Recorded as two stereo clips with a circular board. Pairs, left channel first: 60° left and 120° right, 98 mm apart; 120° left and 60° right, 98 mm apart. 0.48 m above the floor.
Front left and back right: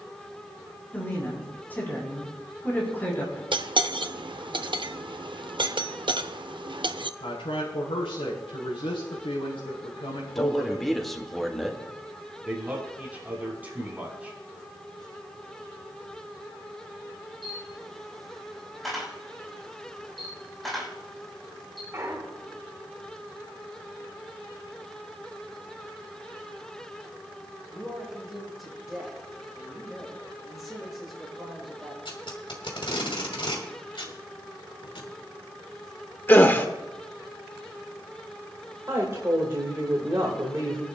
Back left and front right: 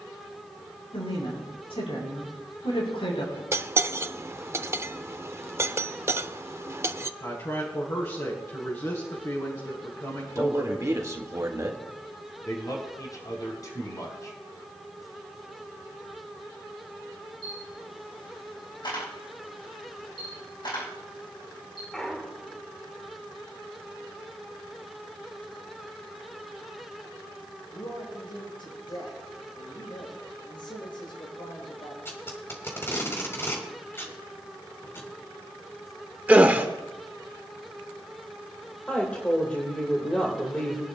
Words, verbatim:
Romina said Rani would have cleared up. I tried for her sake to resist the feelings that were coming. Don't let him beat us, subordinate. They loved each other too much. You are condemned to death, and you know, and sentences required of that. I told you you would not believe me.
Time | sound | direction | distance
0.9 | a woman speaking | 130° left | 6 m
3.5 | cutlery clinking | 120° right | 0.5 m
7.2 | a man speaking | 65° left | 5.5 m
10.3 | a man speaking | 25° right | 1.4 m
12.4 | a man speaking | 170° left | 5 m
17.4 | a camera shutter | 150° left | 4.5 m
21.9 | a clunk | 165° right | 1.7 m
27.7 | a man speaking | 150° left | 8 m
32.0 | tape being pulled | 60° left | 2.5 m
36.3 | a gasp | 5° left | 1.1 m
38.9 | a woman speaking | 170° right | 2 m